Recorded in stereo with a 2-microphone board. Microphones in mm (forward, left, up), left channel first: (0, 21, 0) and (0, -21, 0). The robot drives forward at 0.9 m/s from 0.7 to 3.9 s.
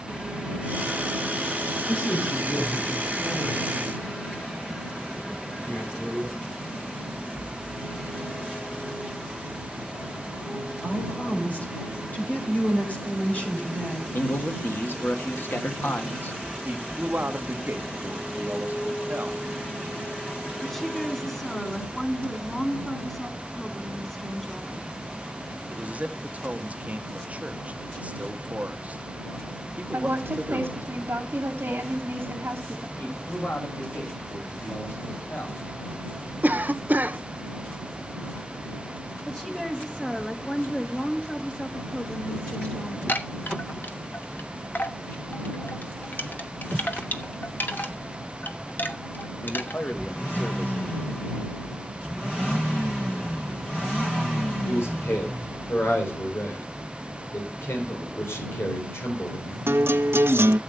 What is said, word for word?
This is the I promised to give you an explanation today. Mingled with these were a few scattered pines. He flew out of the gate towards the lowest hotel. The shiver is a sorrow like one who had long felt herself a pilgrim in a strange land. It was as if the tones came from a church in the still forest. People I walked to the place between Don Quixote and his niece and housekeeper. He flew out of the gate towards the lowest hotel. But she bears a sorrow like one who has long felt herself a pilgrim in a strange land. And entirely undisturbed. She was pale. Her eyes were red. The candle which she carried trembled.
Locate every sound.
1.9 s a man speaking: 60° left (ahead or behind), 7.5 m; by 4.0 s 70° left (ahead or behind), 6.5 m
5.7 s a man speaking: 55° left (ahead or behind), 6.5 m
10.8 s a woman speaking: 40° left (ahead or behind), 5.5 m
14.1 s a man speaking: 60° left (ahead or behind), 1.7 m
16.6 s a man speaking: 45° right (ahead or behind), 1.7 m
20.6 s a woman speaking: 10° left (ahead or behind), 2 m
25.7 s a man speaking: 35° right (ahead or behind), 1.0 m
29.9 s a woman speaking: 65° right (ahead or behind), 3 m
33.0 s a man speaking: 75° left (ahead or behind), 5.5 m
36.4 s a cough: 45° right (ahead or behind), 1.2 m
39.2 s a woman speaking: 20° left (ahead or behind), 1.3 m
43.1 s a chime: 55° left (ahead or behind), 1.2 m
49.4 s a man speaking: 55° left (ahead or behind), 1.6 m
54.7 s a man speaking: 85° left, 4 m
59.7 s a guitar: 80° right, 0.9 m